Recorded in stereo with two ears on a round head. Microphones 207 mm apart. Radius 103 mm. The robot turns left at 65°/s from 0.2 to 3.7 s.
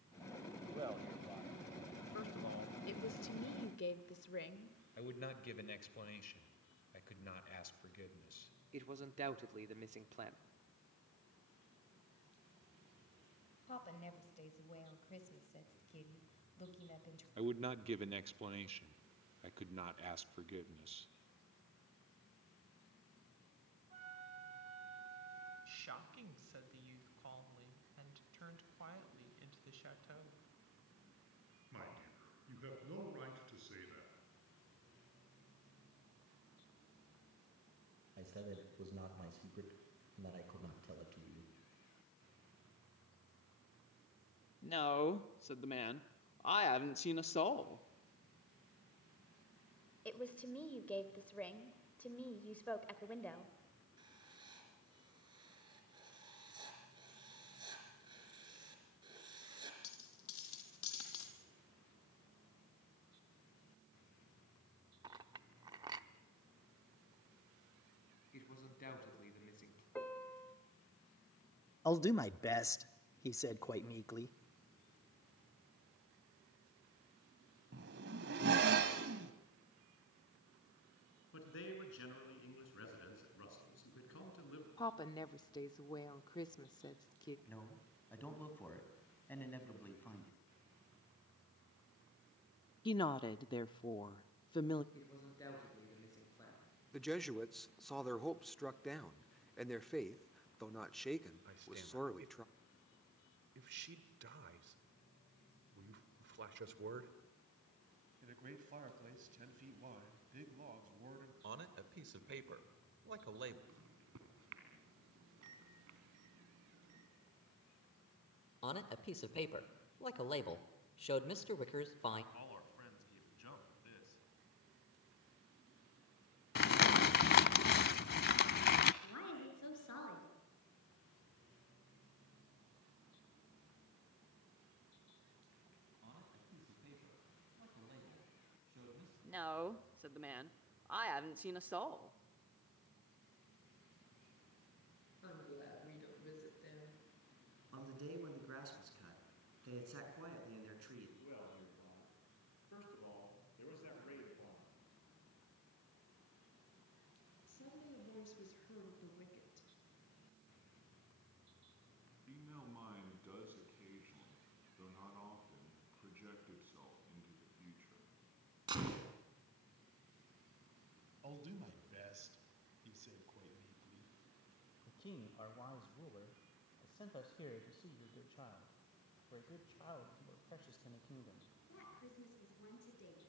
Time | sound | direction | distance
0.7 | a man speaking | 150° right | 2.5 m
2.9 | a woman speaking | 115° left | 1.8 m
5.0 | a man speaking | 40° left (ahead or behind) | 2.5 m
8.7 | a man speaking | 35° right (ahead or behind) | 1.1 m
13.7 | a woman speaking | 30° left (ahead or behind) | 3 m
17.4 | a man speaking | 25° right (ahead or behind) | 0.9 m
23.9 | a flute | 30° right (ahead or behind) | 4.5 m
25.7 | a woman speaking | 65° right (ahead or behind) | 3 m
31.7 | a man speaking | 65° right (ahead or behind) | 8.5 m
38.2 | a man speaking | 45° right (ahead or behind) | 3 m
44.6 | a man speaking | 30° left (ahead or behind) | 0.9 m
50.0 | a woman speaking | 5° left (ahead or behind) | 2.5 m
54.0 | writing | 20° right (ahead or behind) | 4.5 m
59.8 | a dropped coin | 65° left (ahead or behind) | 3 m
65.0 | a clink | 20° right (ahead or behind) | 0.8 m
68.3 | a man speaking | 40° left (ahead or behind) | 4.5 m
70.0 | a piano | 10° left (ahead or behind) | 1.8 m
71.8 | a man speaking | 15° left (ahead or behind) | 0.7 m
77.7 | a zipper | 50° right (ahead or behind) | 1.9 m
81.3 | a man speaking | 65° left (ahead or behind) | 7 m
84.8 | a woman speaking | 20° left (ahead or behind) | 1.1 m
87.5 | a man speaking | 10° left (ahead or behind) | 4.5 m
92.8 | a woman speaking | 20° left (ahead or behind) | 0.7 m
94.9 | a man speaking | 15° left (ahead or behind) | 6.5 m
96.9 | a man speaking | centre (ahead or behind) | 0.9 m
101.5 | a man speaking | 50° right (ahead or behind) | 2.5 m
108.2 | a man speaking | 40° right (ahead or behind) | 3.5 m
111.4 | a man speaking | 55° right (ahead or behind) | 2.5 m
113.7 | a microwave | 70° right (ahead or behind) | 3.5 m
118.6 | a man speaking | 30° left (ahead or behind) | 1.8 m
122.3 | a man speaking | 75° left (ahead or behind) | 3 m
126.5 | crumpling | 45° left (ahead or behind) | 0.6 m
129.0 | a woman speaking | 85° left | 7 m
136.0 | a man speaking | 50° right (ahead or behind) | 4.5 m
139.2 | a man speaking | 10° right (ahead or behind) | 0.9 m
145.2 | a woman speaking | 50° left (ahead or behind) | 9.5 m
147.7 | a man speaking | 70° right (ahead or behind) | 7 m
151.2 | a man speaking | 80° left | 9 m
157.5 | a woman speaking | 55° left (ahead or behind) | 7 m
162.3 | a man speaking | 10° right (ahead or behind) | 5.5 m
168.7 | a gunshot | 20° right (ahead or behind) | 3 m
171.2 | a man speaking | 30° right (ahead or behind) | 3.5 m
174.9 | a man speaking | 25° left (ahead or behind) | 2 m
181.7 | a woman speaking | 55° left (ahead or behind) | 9 m